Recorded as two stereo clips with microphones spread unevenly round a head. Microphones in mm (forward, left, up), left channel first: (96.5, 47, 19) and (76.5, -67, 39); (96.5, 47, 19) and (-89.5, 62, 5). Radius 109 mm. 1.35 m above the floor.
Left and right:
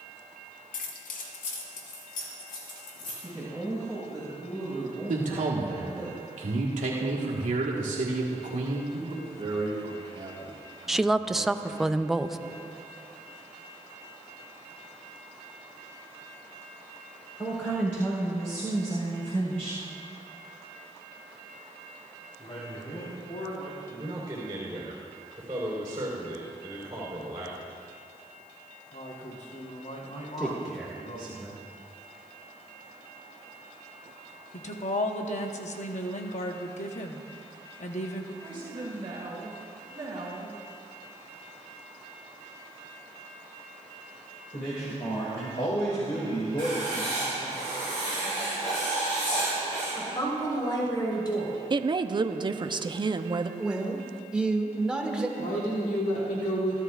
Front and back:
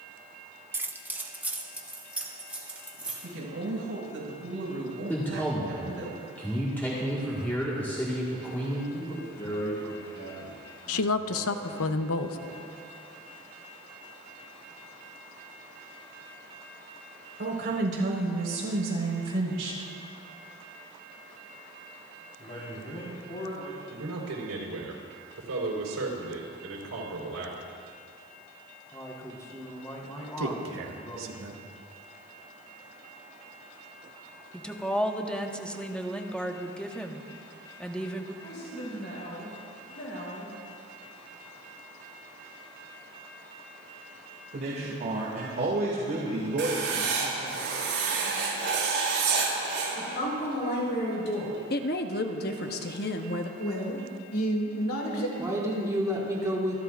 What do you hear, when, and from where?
0.7 s keys jangling: 95° left, 0.9 m; by 3.1 s 90° left, 4 m
3.2 s a woman speaking: 160° left, 6 m
5.1 s a man speaking: 90° right, 1.6 m
8.9 s a man speaking: 50° right, 4.5 m
10.9 s a woman speaking: 15° right, 0.7 m
17.4 s a woman speaking: 160° left, 4.5 m
22.4 s a man speaking: 45° left, 4.5 m
23.9 s a man speaking: 170° right, 4 m
28.9 s a man speaking: 70° left, 3.5 m
30.4 s a man speaking: 170° left, 1.6 m
34.5 s a woman speaking: 80° left, 1.2 m
38.4 s a woman speaking: 55° right, 3 m
44.5 s a man speaking: 140° left, 2.5 m
46.6 s writing: 150° left, 6.5 m
49.9 s a woman speaking: 25° left, 4 m
51.7 s a woman speaking: 45° right, 0.8 m
53.6 s a man speaking: 15° right, 2 m
55.4 s a woman speaking: 100° left, 3 m